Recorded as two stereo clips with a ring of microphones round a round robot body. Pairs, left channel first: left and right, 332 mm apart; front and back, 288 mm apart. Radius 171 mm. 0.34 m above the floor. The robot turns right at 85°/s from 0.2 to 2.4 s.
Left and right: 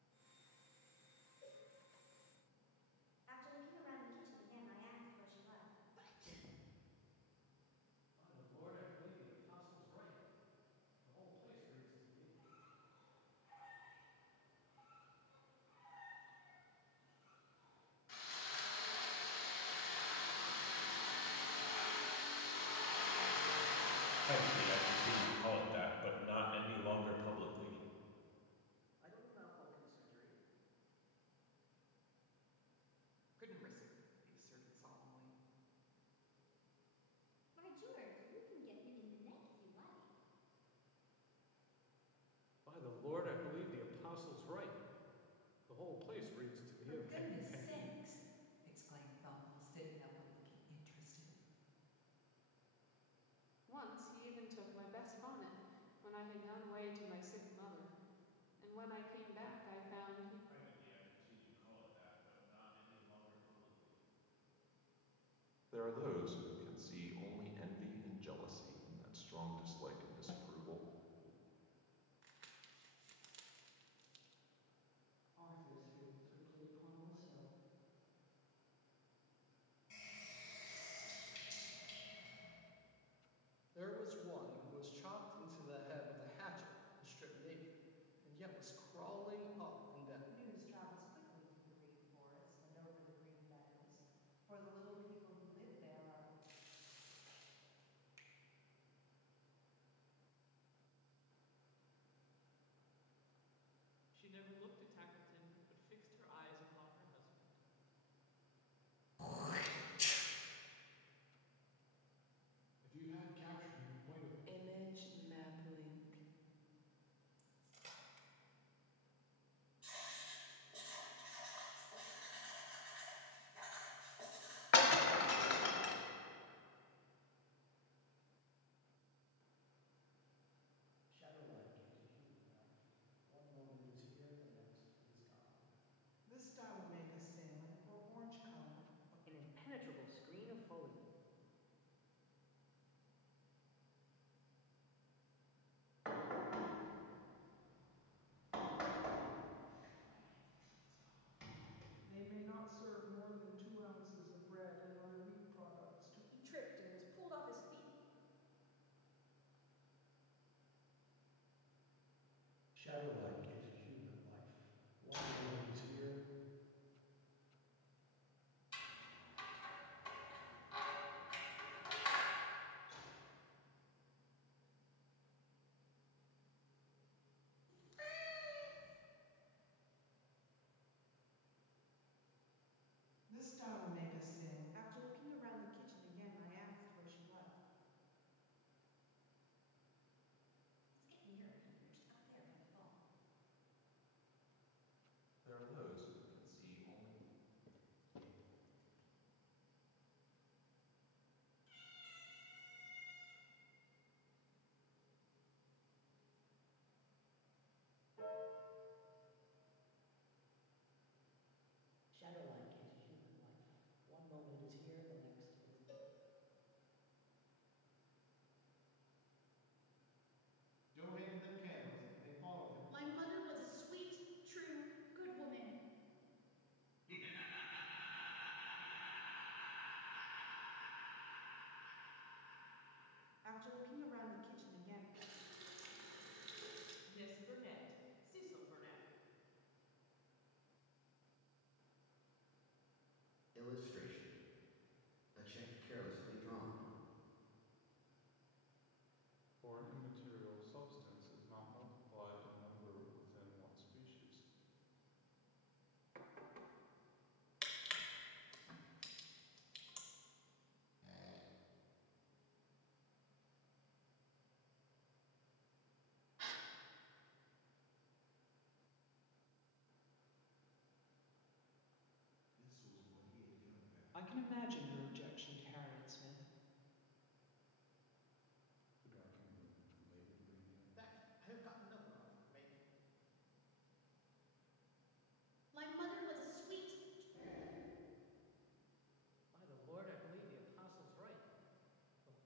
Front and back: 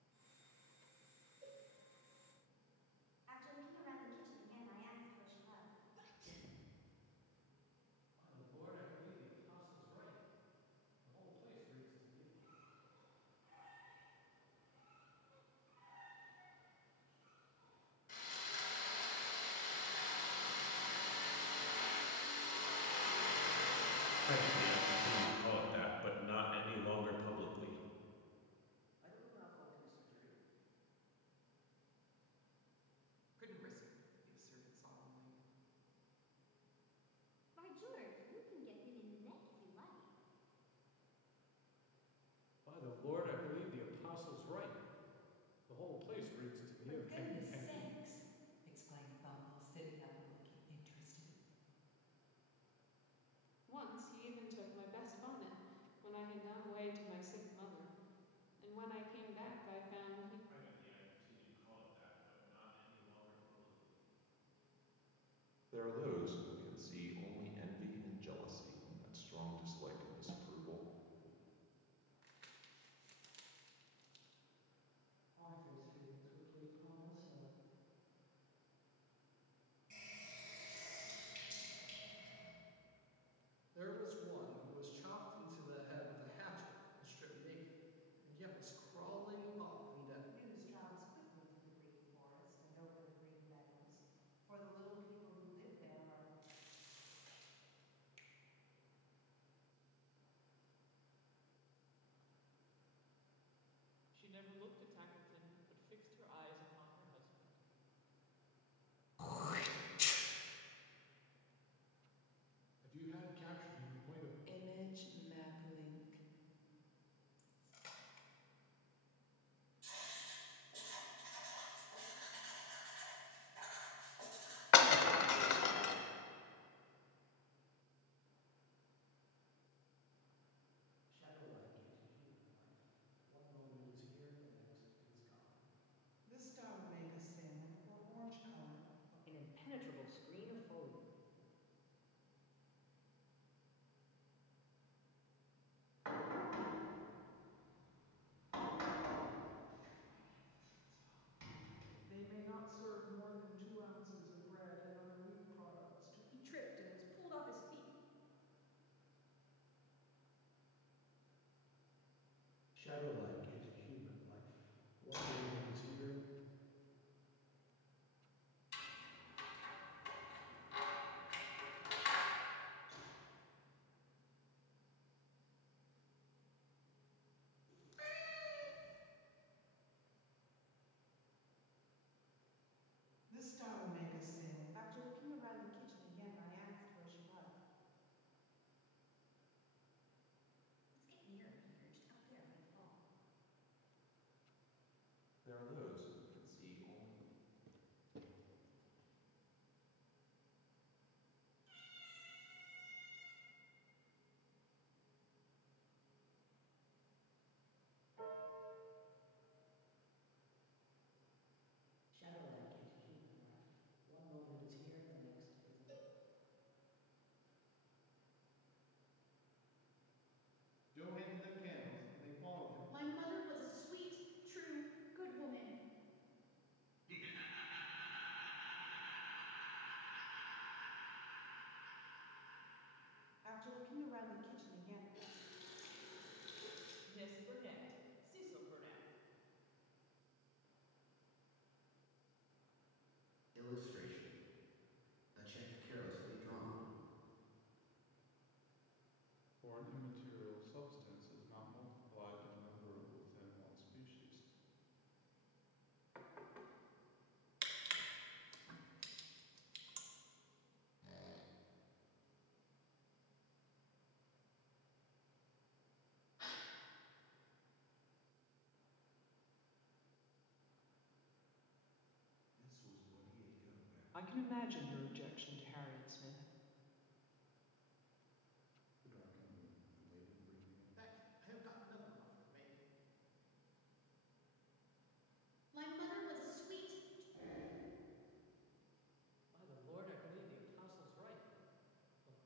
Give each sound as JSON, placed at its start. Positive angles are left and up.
{"t": 1.4, "sound": "a cowbell", "azimuth_deg": 125, "distance_m": 1.7}
{"t": 3.3, "sound": "a woman speaking", "azimuth_deg": 170, "distance_m": 2.0}
{"t": 6.0, "sound": "a sneeze", "azimuth_deg": -175, "distance_m": 0.8}
{"t": 8.2, "sound": "a man speaking", "azimuth_deg": 115, "distance_m": 2.0}
{"t": 12.3, "sound": "a squeak", "azimuth_deg": 115, "distance_m": 1.7}
{"t": 18.1, "sound": "sawing", "azimuth_deg": 65, "distance_m": 1.4}
{"t": 24.3, "sound": "a man speaking", "azimuth_deg": 30, "distance_m": 1.1}
{"t": 29.0, "sound": "a man speaking", "azimuth_deg": -160, "distance_m": 1.4}
{"t": 33.4, "sound": "a woman speaking", "azimuth_deg": -175, "distance_m": 1.2}
{"t": 37.6, "sound": "a woman speaking", "azimuth_deg": 80, "distance_m": 0.9}
{"t": 42.7, "sound": "a man speaking", "azimuth_deg": 5, "distance_m": 0.8}
{"t": 46.9, "sound": "a woman speaking", "azimuth_deg": 65, "distance_m": 2.5}
{"t": 53.7, "sound": "a woman speaking", "azimuth_deg": 25, "distance_m": 0.9}
{"t": 60.5, "sound": "a man speaking", "azimuth_deg": 170, "distance_m": 2.5}
{"t": 65.7, "sound": "a man speaking", "azimuth_deg": -175, "distance_m": 0.9}
{"t": 70.3, "sound": "a snare drum", "azimuth_deg": 110, "distance_m": 0.6}
{"t": 72.2, "sound": "crumpling", "azimuth_deg": -135, "distance_m": 0.5}
{"t": 75.4, "sound": "a woman speaking", "azimuth_deg": 130, "distance_m": 2.5}
{"t": 79.9, "sound": "a running tap", "azimuth_deg": 115, "distance_m": 2.5}
{"t": 83.8, "sound": "a man speaking", "azimuth_deg": 180, "distance_m": 1.2}
{"t": 90.3, "sound": "a woman speaking", "azimuth_deg": 175, "distance_m": 2.5}
{"t": 96.4, "sound": "a crack", "azimuth_deg": 180, "distance_m": 2.0}
{"t": 98.2, "sound": "a finger snap", "azimuth_deg": -155, "distance_m": 0.9}
{"t": 104.1, "sound": "a woman speaking", "azimuth_deg": 115, "distance_m": 0.9}
{"t": 109.2, "sound": "throat clearing", "azimuth_deg": 20, "distance_m": 0.9}
{"t": 112.8, "sound": "a man speaking", "azimuth_deg": 80, "distance_m": 1.2}
{"t": 114.5, "sound": "a woman speaking", "azimuth_deg": 10, "distance_m": 0.9}
{"t": 117.4, "sound": "cutlery clinking", "azimuth_deg": -35, "distance_m": 0.8}
{"t": 119.8, "sound": "writing", "azimuth_deg": -175, "distance_m": 1.7}
{"t": 124.7, "sound": "breaking glass", "azimuth_deg": 30, "distance_m": 0.7}
{"t": 131.1, "sound": "a man speaking", "azimuth_deg": -175, "distance_m": 2.5}
{"t": 136.3, "sound": "a woman speaking", "azimuth_deg": 165, "distance_m": 1.6}
{"t": 139.3, "sound": "a man speaking", "azimuth_deg": 15, "distance_m": 0.8}
{"t": 146.1, "sound": "knocking", "azimuth_deg": -175, "distance_m": 1.9}
{"t": 152.0, "sound": "a woman speaking", "azimuth_deg": 180, "distance_m": 2.5}
{"t": 156.3, "sound": "a woman speaking", "azimuth_deg": -15, "distance_m": 1.0}
{"t": 162.8, "sound": "a man speaking", "azimuth_deg": -40, "distance_m": 1.1}
{"t": 165.1, "sound": "a gunshot", "azimuth_deg": 75, "distance_m": 1.2}
{"t": 168.7, "sound": "scissors", "azimuth_deg": 20, "distance_m": 1.3}
{"t": 172.9, "sound": "a gunshot", "azimuth_deg": 100, "distance_m": 2.0}
{"t": 177.7, "sound": "a cat meowing", "azimuth_deg": 55, "distance_m": 1.9}
{"t": 183.3, "sound": "a woman speaking", "azimuth_deg": 170, "distance_m": 2.5}
{"t": 184.7, "sound": "a woman speaking", "azimuth_deg": -125, "distance_m": 0.9}
{"t": 190.9, "sound": "a woman speaking", "azimuth_deg": 55, "distance_m": 1.8}
{"t": 195.4, "sound": "a man speaking", "azimuth_deg": 65, "distance_m": 2.0}
{"t": 197.2, "sound": "footsteps", "azimuth_deg": -155, "distance_m": 0.6}
{"t": 201.7, "sound": "a cat meowing", "azimuth_deg": 140, "distance_m": 2.5}
{"t": 208.2, "sound": "a piano", "azimuth_deg": 180, "distance_m": 2.5}
{"t": 212.1, "sound": "a man speaking", "azimuth_deg": -145, "distance_m": 1.2}
{"t": 215.9, "sound": "a cowbell", "azimuth_deg": 120, "distance_m": 1.1}
{"t": 220.9, "sound": "a man speaking", "azimuth_deg": 60, "distance_m": 2.5}
{"t": 222.9, "sound": "a woman speaking", "azimuth_deg": -105, "distance_m": 1.1}
{"t": 227.1, "sound": "laughter", "azimuth_deg": 175, "distance_m": 1.2}
{"t": 233.4, "sound": "a woman speaking", "azimuth_deg": -120, "distance_m": 1.0}
{"t": 235.1, "sound": "a running tap", "azimuth_deg": -65, "distance_m": 1.0}
{"t": 237.1, "sound": "a woman speaking", "azimuth_deg": 115, "distance_m": 1.7}
{"t": 243.6, "sound": "a man speaking", "azimuth_deg": 175, "distance_m": 1.6}
{"t": 249.6, "sound": "a man speaking", "azimuth_deg": 30, "distance_m": 1.1}
{"t": 256.1, "sound": "knocking", "azimuth_deg": -100, "distance_m": 0.7}
{"t": 257.6, "sound": "crushing", "azimuth_deg": 180, "distance_m": 0.8}
{"t": 261.0, "sound": "a squeak", "azimuth_deg": 35, "distance_m": 1.2}
{"t": 266.4, "sound": "a gasp", "azimuth_deg": -75, "distance_m": 0.7}
{"t": 272.6, "sound": "a man speaking", "azimuth_deg": 130, "distance_m": 1.5}
{"t": 274.1, "sound": "a woman speaking", "azimuth_deg": 75, "distance_m": 0.9}
{"t": 279.0, "sound": "a man speaking", "azimuth_deg": 120, "distance_m": 1.4}
{"t": 281.0, "sound": "a man speaking", "azimuth_deg": 175, "distance_m": 1.7}
{"t": 285.7, "sound": "a woman speaking", "azimuth_deg": -150, "distance_m": 1.4}
{"t": 287.3, "sound": "breathing", "azimuth_deg": 150, "distance_m": 2.5}
{"t": 289.5, "sound": "a man speaking", "azimuth_deg": -160, "distance_m": 1.0}